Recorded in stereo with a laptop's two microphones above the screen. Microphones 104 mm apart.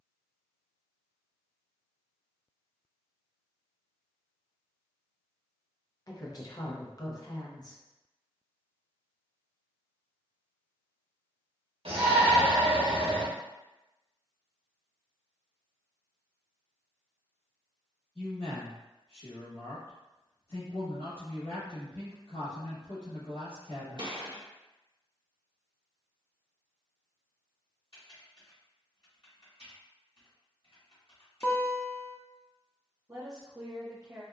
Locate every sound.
6.1 s a woman speaking: 40° left (ahead or behind), 0.5 m
11.8 s a shout: 65° right (ahead or behind), 1.1 m
18.1 s a man speaking: 60° left (ahead or behind), 1.0 m
24.0 s a gunshot: 55° right (ahead or behind), 1.2 m
27.9 s typing on a keyboard: 50° left (ahead or behind), 1.3 m
31.4 s a guitar: 20° left (ahead or behind), 0.6 m
33.1 s a woman speaking: 40° right (ahead or behind), 0.8 m